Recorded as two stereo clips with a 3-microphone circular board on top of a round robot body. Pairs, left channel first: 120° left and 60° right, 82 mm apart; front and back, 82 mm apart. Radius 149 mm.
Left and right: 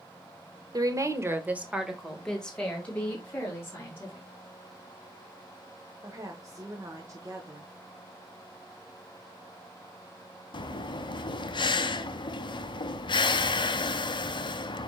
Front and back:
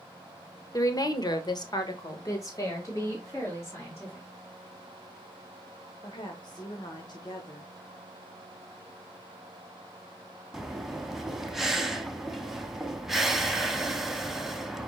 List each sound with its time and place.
0.7 s a woman speaking: 35° right, 1.7 m; by 4.2 s 60° left, 4 m
6.0 s a woman speaking: 15° right, 1.7 m
10.5 s breathing: 90° left, 0.6 m